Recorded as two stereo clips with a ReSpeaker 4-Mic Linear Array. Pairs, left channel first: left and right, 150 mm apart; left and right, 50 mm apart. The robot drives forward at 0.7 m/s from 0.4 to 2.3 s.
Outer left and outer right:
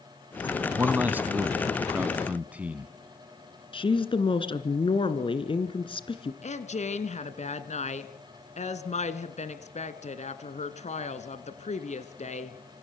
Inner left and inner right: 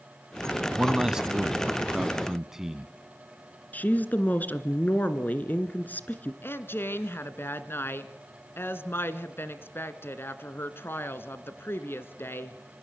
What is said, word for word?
One last word about Fantine. She's the most abnormally inconspicuous. Aunt Jane had a bad night, as might have been expected after her trials of the previous day.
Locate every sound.
0.8 s a man speaking: 10° right (ahead or behind), 1.0 m
3.7 s a woman speaking: 35° left (ahead or behind), 2 m
6.4 s a woman speaking: 50° left (ahead or behind), 1.7 m